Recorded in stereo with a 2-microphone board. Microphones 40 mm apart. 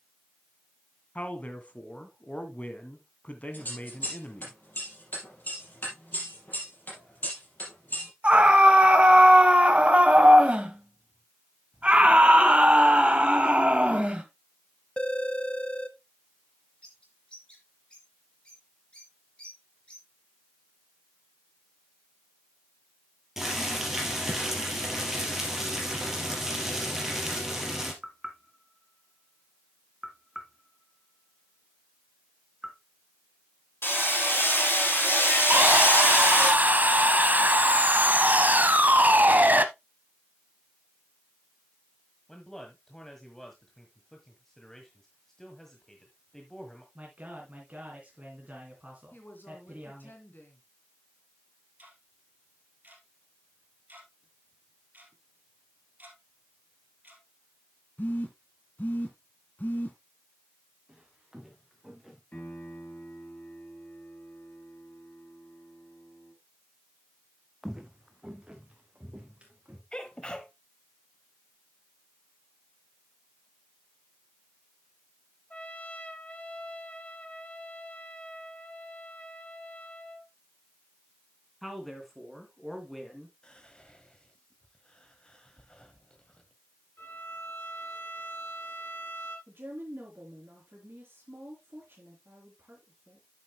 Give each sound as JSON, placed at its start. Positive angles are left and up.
{"t": 1.1, "sound": "a man speaking", "side_deg": 35, "distance_m": 1.7}
{"t": 3.5, "sound": "scissors", "side_deg": 50, "distance_m": 4.0}
{"t": 8.2, "sound": "a scream", "side_deg": -30, "distance_m": 1.7}
{"t": 15.0, "sound": "a phone ringing", "side_deg": 30, "distance_m": 0.8}
{"t": 16.8, "sound": "a bird", "side_deg": 25, "distance_m": 3.0}
{"t": 23.4, "sound": "boiling", "side_deg": -5, "distance_m": 3.0}
{"t": 28.0, "sound": "knocking", "side_deg": -20, "distance_m": 1.8}
{"t": 33.8, "sound": "hammering", "side_deg": 65, "distance_m": 5.5}
{"t": 35.5, "sound": "sawing", "side_deg": -50, "distance_m": 0.6}
{"t": 42.3, "sound": "a man speaking", "side_deg": 15, "distance_m": 1.5}
{"t": 47.0, "sound": "a man speaking", "side_deg": -35, "distance_m": 2.0}
{"t": 49.1, "sound": "a woman speaking", "side_deg": 55, "distance_m": 3.0}
{"t": 51.8, "sound": "ticking", "side_deg": -45, "distance_m": 2.5}
{"t": 58.0, "sound": "a phone buzzing", "side_deg": 50, "distance_m": 2.0}
{"t": 60.9, "sound": "footsteps", "side_deg": -20, "distance_m": 3.0}
{"t": 62.3, "sound": "a piano", "side_deg": 35, "distance_m": 4.5}
{"t": 67.6, "sound": "footsteps", "side_deg": 0, "distance_m": 0.8}
{"t": 69.9, "sound": "a sneeze", "side_deg": 25, "distance_m": 1.0}
{"t": 75.5, "sound": "a trumpet", "side_deg": 35, "distance_m": 0.9}
{"t": 81.6, "sound": "a man speaking", "side_deg": 0, "distance_m": 3.0}
{"t": 83.4, "sound": "whispering", "side_deg": 25, "distance_m": 1.5}
{"t": 87.0, "sound": "a violin", "side_deg": 70, "distance_m": 3.0}
{"t": 89.5, "sound": "a woman speaking", "side_deg": -60, "distance_m": 3.5}